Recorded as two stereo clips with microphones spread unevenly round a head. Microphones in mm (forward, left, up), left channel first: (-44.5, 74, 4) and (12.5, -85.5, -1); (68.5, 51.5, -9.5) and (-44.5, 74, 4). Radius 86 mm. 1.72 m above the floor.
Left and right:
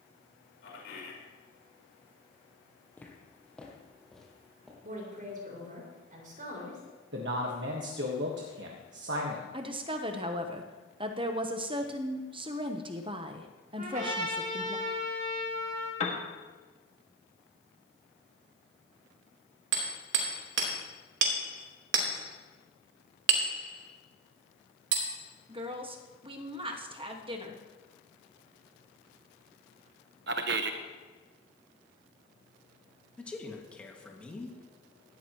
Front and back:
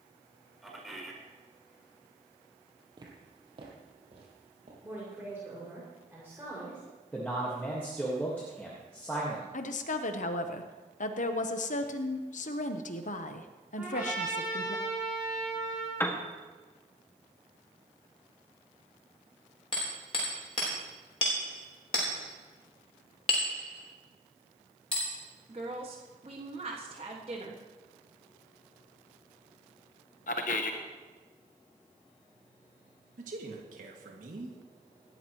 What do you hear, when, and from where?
0.6 s a man speaking: 80° left, 5 m
3.0 s footsteps: straight behind, 2 m; by 4.7 s 160° right, 4 m
4.8 s a woman speaking: 115° right, 5.5 m
7.1 s a man speaking: 90° right, 1.4 m
9.5 s a woman speaking: 10° right, 0.9 m
13.8 s a trumpet: 110° right, 4.5 m
16.0 s a piano: 60° left, 1.7 m
19.7 s hammering: 75° right, 3 m
25.5 s a woman speaking: 130° right, 1.6 m
30.3 s a man speaking: 40° right, 1.1 m
33.2 s a man speaking: 170° right, 2.0 m